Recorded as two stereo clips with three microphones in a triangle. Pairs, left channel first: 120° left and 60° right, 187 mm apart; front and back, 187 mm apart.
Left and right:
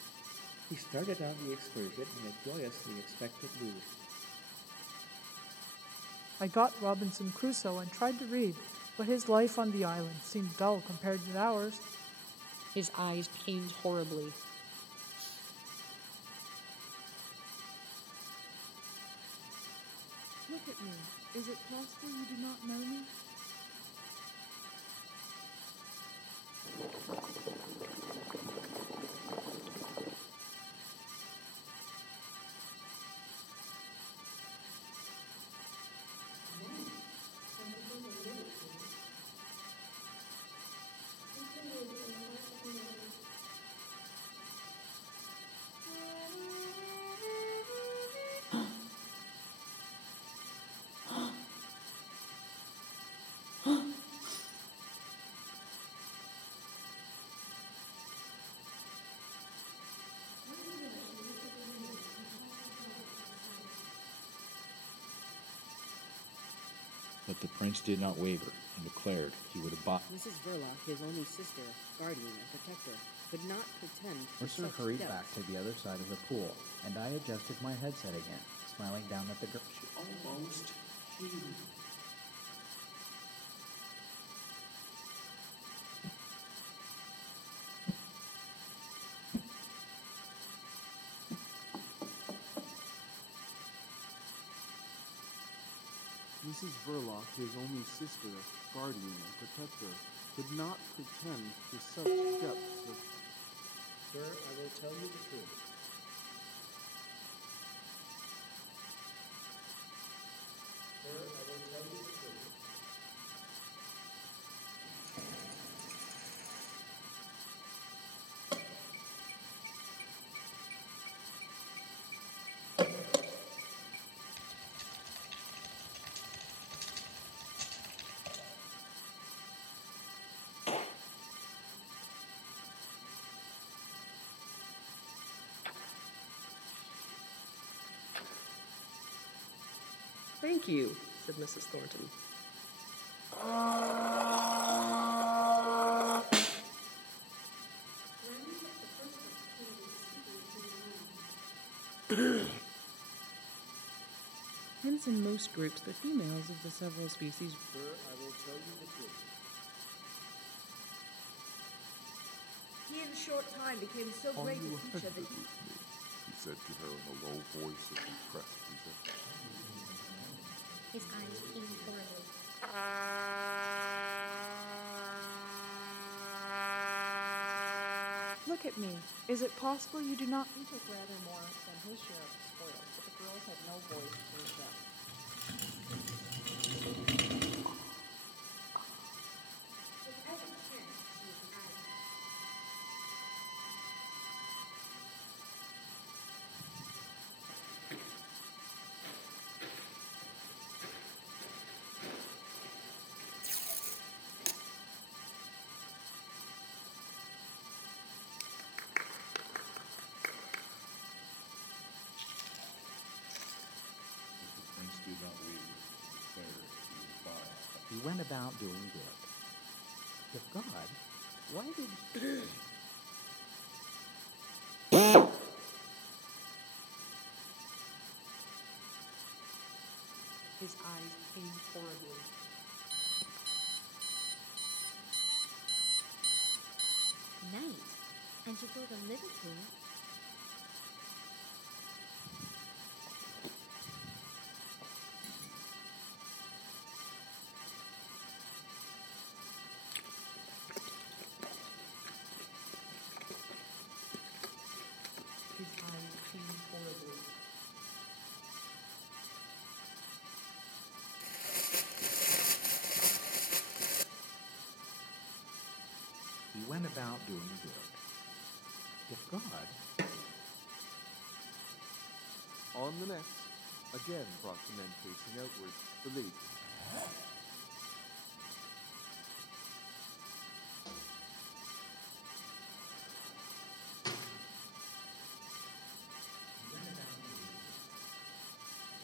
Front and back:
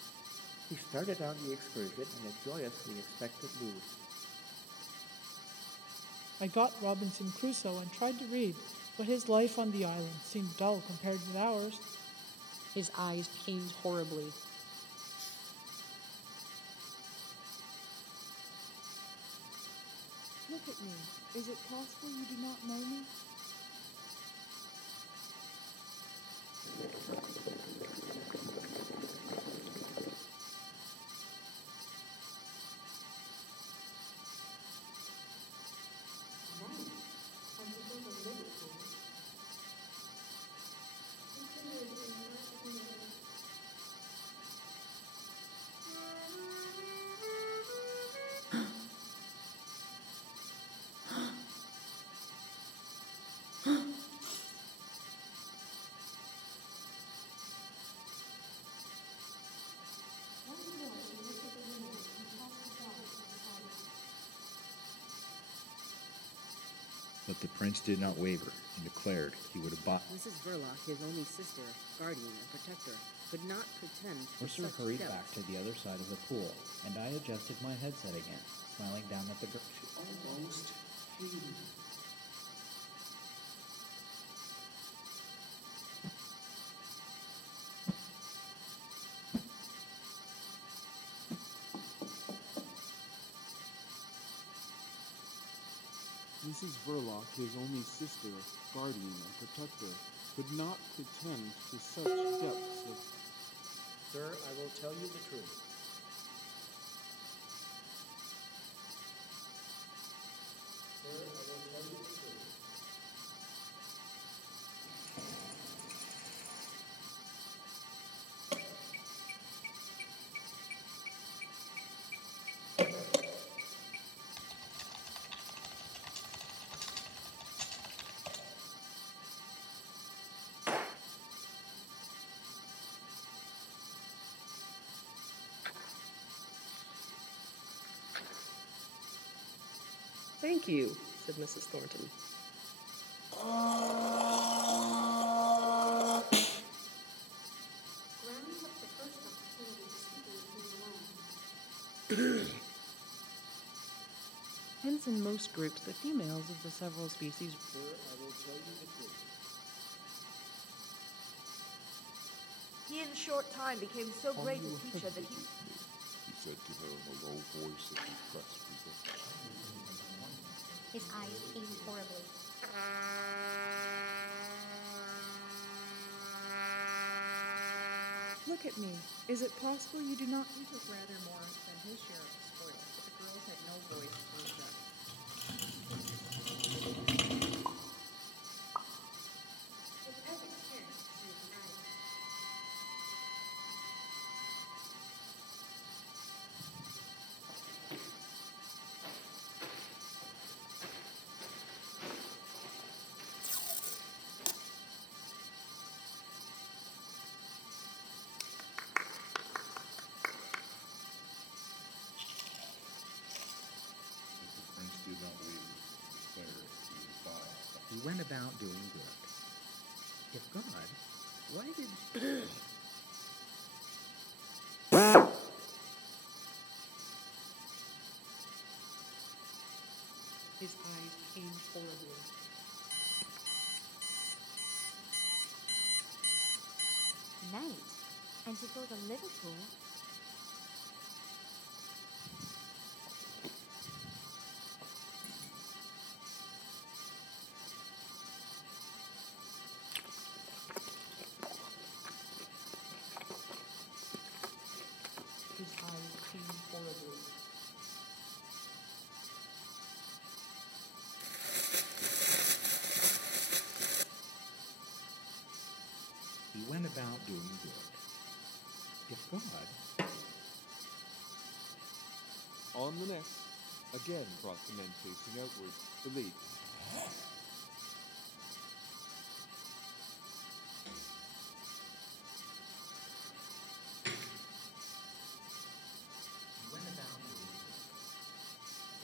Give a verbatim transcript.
He started on the excursion in a joyously expectant mood. I got Robinson Crusoe and tried to read, but his life on the island seemed dull compared with ours. His eyes pained horribly. Look at me. Is it possible you do not know me? But the prince did not waver and declared he would abide. Missus Verloc, his only sister, guardian, and protector, could not pretend to Mercer hurried depth. back to the other side of the pool, and I adjusted my headset again, smiling down at the girl. She almost hated me. Missus Verloc, his only sister, guardian, and protector, could not pretend to such depths of... Sir, I will tell you the truth. Sir, I will tell you the truth. Thank you, said Missus Thornton. Hence, in most groups, the females of the several species. Sir, I will tell you the truth. He, in a short time, became so great a teacher that he... He said to her in a low voice as he pressed resentment. His eyes pained horribly. Look at me. Is it possible you do not... He took rather more than his share of the spoil, but the girls had no voice to reject. If ever chance, she was mad. He went about doing good. If God, why did... His eyes pained horribly. Night, and to go to Liverpool. His eyes pained horribly. He went about doing good. If God... On the nest, again brought the men facing outward, the lead.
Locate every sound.
0.7 s a man speaking: 100° right, 1.1 m
6.4 s a woman speaking: 135° right, 0.5 m
12.8 s a woman speaking: 120° right, 0.5 m
15.2 s a hiss: straight ahead, 1.7 m
20.5 s a woman speaking: 50° right, 0.6 m
26.6 s boiling: 25° left, 0.6 m
36.5 s a woman speaking: 80° left, 5.5 m
41.3 s a woman speaking: 175° left, 5.5 m
45.9 s a flute: 170° left, 1.3 m
48.5 s a gasp: straight behind, 1.5 m
54.1 s a dropped coin: 20° right, 1.1 m
60.5 s a woman speaking: 60° right, 10 m
67.3 s a man speaking: 15° right, 0.7 m
70.1 s a man speaking: 160° left, 0.6 m
74.4 s a man speaking: 130° right, 0.8 m
79.7 s a woman speaking: 170° left, 4 m
86.0 s a whoosh: 90° left, 0.8 m
91.7 s knocking: 40° left, 1.4 m
96.4 s a man speaking: 55° left, 0.6 m
102.0 s dishes clattering: 100° right, 1.2 m
104.1 s a man speaking: 95° left, 1.7 m
111.0 s a man speaking: 50° left, 7 m
114.8 s keys jangling: 35° right, 1.3 m
118.5 s an alarm: 125° right, 2.5 m
124.4 s typing on a keyboard: 85° right, 5 m
130.7 s a gunshot: 105° left, 0.5 m
135.6 s keys jangling: 170° left, 5.5 m
140.4 s a woman speaking: 140° left, 0.7 m
143.3 s a blender: 45° left, 1.9 m
146.3 s a snare drum: 20° left, 1.1 m
148.2 s a woman speaking: 90° right, 6 m
152.1 s a cough: 160° right, 0.6 m
154.8 s a woman speaking: 85° right, 0.5 m
157.7 s a man speaking: 135° right, 1.8 m
162.9 s a woman speaking: 95° left, 1.5 m
164.4 s a man speaking: 135° right, 0.8 m
167.9 s ticking: 30° right, 7.5 m
169.2 s a man speaking: 50° right, 6.5 m
170.9 s a woman speaking: 85° right, 1.9 m
172.6 s a trumpet: 155° right, 1.0 m
178.5 s a woman speaking: 155° right, 0.6 m
180.6 s a woman speaking: 175° right, 1.6 m
183.9 s a rattle: 55° right, 4.5 m
187.7 s a pop: 90° right, 3 m
190.1 s a woman speaking: 145° left, 7.5 m
191.8 s a violin: 10° right, 8 m
196.5 s footsteps: 125° left, 8 m; by 204.4 s 85° left, 17.5 m
203.4 s tape being pulled: 60° right, 1.5 m
208.4 s a clap: 90° left, 3 m
212.2 s chewing: 135° left, 2.5 m
214.4 s a man speaking: 150° left, 3 m
217.9 s a man speaking: 175° right, 0.9 m
222.1 s a cough: 100° left, 0.6 m
224.9 s a drill: 65° right, 0.6 m
230.6 s a woman speaking: 45° left, 1.6 m
232.9 s an alarm clock: 55° right, 0.5 m
237.4 s a woman speaking: 75° right, 0.9 m
242.2 s footsteps: 25° right, 1.6 m; by 243.6 s 65° left, 1.9 m
243.8 s footsteps: 55° left, 3 m; by 244.9 s 65° left, 4 m
245.2 s a clunk: 80° right, 8.5 m
249.9 s chewing: 100° left, 1.3 m
255.6 s a woman speaking: 55° right, 2.5 m
261.2 s tearing paper: 160° left, 1.0 m
266.5 s a man speaking: 40° left, 1.3 m
270.0 s a snare drum: 80° right, 1.6 m
272.7 s a woman speaking: 55° left, 0.6 m
276.4 s a zipper: 125° right, 3 m
280.9 s a rattle: 170° right, 1.2 m
286.6 s a man speaking: 90° left, 7.5 m